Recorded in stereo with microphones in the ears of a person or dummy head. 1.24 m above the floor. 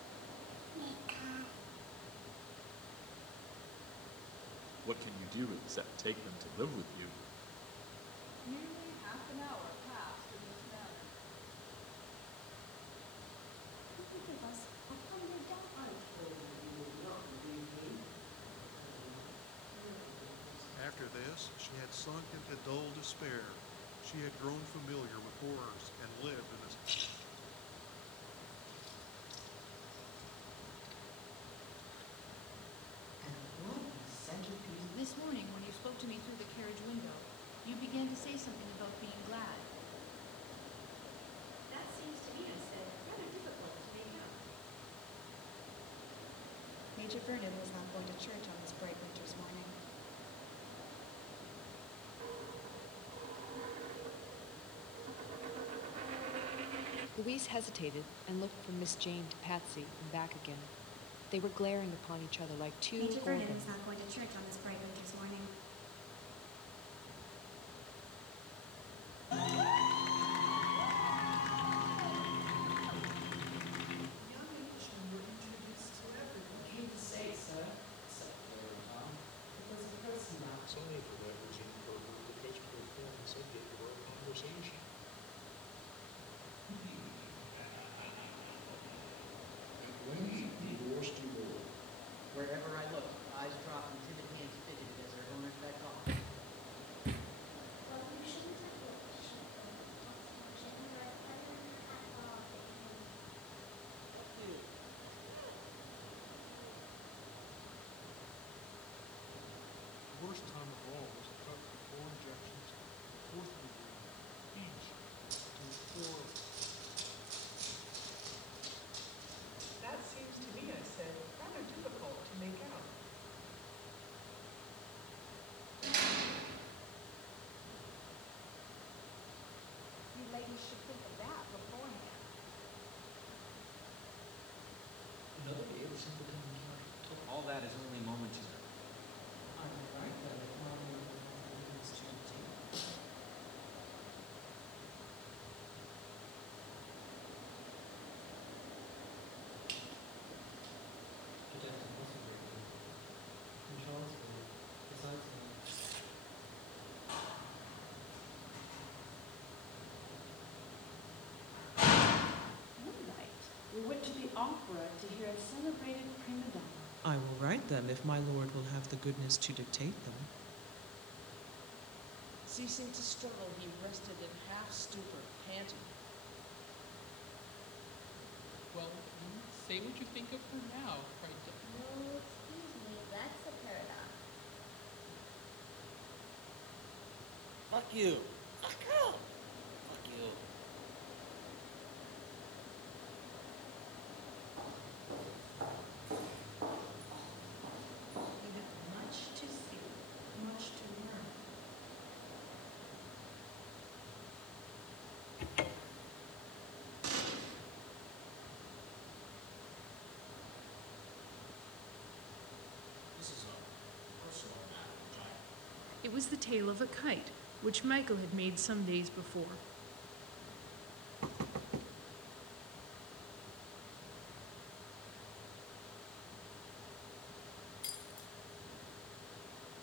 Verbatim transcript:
What can you do except take them to live with you? Nearly half an hour passed in this manner. Think of us, how come they don't? I told you you would not believe me. After this, she had sunk into dull despair. She had grown familiar with horrors and lived in a... This morning, when you spoke to me through the carriage window, you began to say something about being glad. That seems to me, I said, rather difficult to make out. Major Vernon was not going to church on this bright winter's morning. Louise hesitated and looked from Miss Jane to Patsy and back again. They were glaring upon each other like two Major Vernon was not going to church on this bright winter's morning. Young Englishmen were introduced to everyone. I hate to say it, sir, except for Tom. It was a person now. Sorry for that, Regina Carver. Request to inform the subject of our conversation. When he divorced you all? Wherever I looked, eyes dropped and timid hands fidgeted as their owners backed off. Well, you shouldn't have looked. She said, you are better at all than him. Ew. The worst time of all was to cut the four injections in the fourth degree, each to four. That seems to me, I said, rather difficult to make out. You ladies should think of that beforehand. Another day or something coming out. All that is only momentary. I'm right that I probably was tempting. We went to the opera to hear a celebrated prima donna. I will write them if my lord will have the goodness to dictate them. Ceasing to struggle, he rested in half stupor, panting. Well, say what you think of her now, cried Dick. No, excuse me, that's a paradox. Fuck you. Fuck her. Fuck you. It was the tail of a kite, which Michael had made some days before.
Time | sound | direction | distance
0.5 | a child speaking | 45° right (ahead or behind) | 1.3 m
4.8 | a man speaking | 20° right (ahead or behind) | 0.9 m
8.4 | a woman speaking | 10° right (ahead or behind) | 2.5 m
14.0 | a woman speaking | 60° left (ahead or behind) | 2 m
15.8 | a woman speaking | 80° right | 9 m
20.8 | a man speaking | 70° left (ahead or behind) | 0.6 m
26.9 | a splash | 30° left (ahead or behind) | 4 m
33.2 | a woman speaking | centre (ahead or behind) | 7 m
34.9 | a woman speaking | 65° left (ahead or behind) | 1.6 m
41.7 | a woman speaking | 50° right (ahead or behind) | 4 m
47.0 | a woman speaking | 30° left (ahead or behind) | 2 m
52.2 | a dropped coin | 30° right (ahead or behind) | 0.6 m
57.2 | a woman speaking | 30° left (ahead or behind) | 0.6 m
63.0 | a woman speaking | 70° right (ahead or behind) | 2.0 m
69.3 | a clap | 55° left (ahead or behind) | 1.8 m
74.2 | a woman speaking | 85° right | 4.5 m
76.5 | a man speaking | 45° left (ahead or behind) | 6.5 m
80.7 | a man speaking | 50° left (ahead or behind) | 4 m
86.7 | laughter | 35° right (ahead or behind) | 6.5 m
89.8 | a man speaking | 45° right (ahead or behind) | 4.5 m
92.3 | a man speaking | 20° right (ahead or behind) | 4.5 m
96.1 | a thud | 30° right (ahead or behind) | 0.7 m
97.9 | a woman speaking | 30° left (ahead or behind) | 5.5 m
104.1 | a man speaking | 60° right (ahead or behind) | 1.0 m
110.1 | a man speaking | 25° left (ahead or behind) | 1.3 m
115.3 | running footsteps | 70° right (ahead or behind) | 3.5 m
119.8 | a woman speaking | 15° right (ahead or behind) | 6.5 m
125.8 | a door slam | 50° right (ahead or behind) | 1.8 m
130.1 | a woman speaking | 20° left (ahead or behind) | 2 m
135.4 | a man speaking | 40° right (ahead or behind) | 3.5 m
137.3 | a man speaking | 15° right (ahead or behind) | 1.7 m
139.6 | a woman speaking | 30° left (ahead or behind) | 8 m
142.7 | a snare drum | 30° left (ahead or behind) | 2.5 m
149.7 | a squeak | 50° right (ahead or behind) | 2.0 m
151.5 | a man speaking | 35° right (ahead or behind) | 5 m
155.6 | tearing paper | 50° right (ahead or behind) | 3 m
157.1 | a door slam | 40° left (ahead or behind) | 2.0 m
162.8 | a woman speaking | 10° left (ahead or behind) | 3 m
167.0 | a woman speaking | 60° right (ahead or behind) | 0.7 m
172.5 | a woman speaking | 35° right (ahead or behind) | 2.0 m
178.7 | a woman speaking | 35° left (ahead or behind) | 1.5 m
181.6 | a woman speaking | 20° left (ahead or behind) | 2.5 m
187.7 | a man speaking | 60° right (ahead or behind) | 0.6 m
194.6 | footsteps | 65° right (ahead or behind) | 5.5 m
198.4 | a woman speaking | 55° right (ahead or behind) | 5.5 m
205.4 | a cupboard door | 50° left (ahead or behind) | 0.5 m
207.0 | a gunshot | 80° right | 2 m
213.2 | a man speaking | 70° right (ahead or behind) | 6.5 m
216.0 | a woman speaking | 65° right (ahead or behind) | 0.5 m
221.2 | knocking | 85° right | 0.7 m
227.8 | keys jangling | 25° left (ahead or behind) | 1.0 m